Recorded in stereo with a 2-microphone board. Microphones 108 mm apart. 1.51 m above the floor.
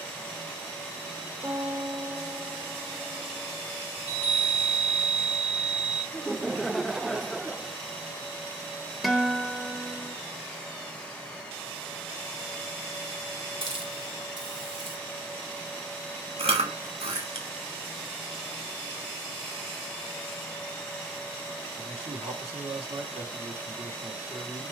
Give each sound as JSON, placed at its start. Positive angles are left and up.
{"t": 1.4, "sound": "a guitar", "side_deg": -30, "distance_m": 2.5}
{"t": 4.0, "sound": "a chime", "side_deg": -80, "distance_m": 6.0}
{"t": 6.1, "sound": "laughter", "side_deg": 0, "distance_m": 0.5}
{"t": 9.0, "sound": "a guitar", "side_deg": 0, "distance_m": 0.9}
{"t": 13.6, "sound": "a hiss", "side_deg": -55, "distance_m": 2.0}
{"t": 16.4, "sound": "chewing", "side_deg": -65, "distance_m": 2.0}
{"t": 21.8, "sound": "a man speaking", "side_deg": -60, "distance_m": 3.5}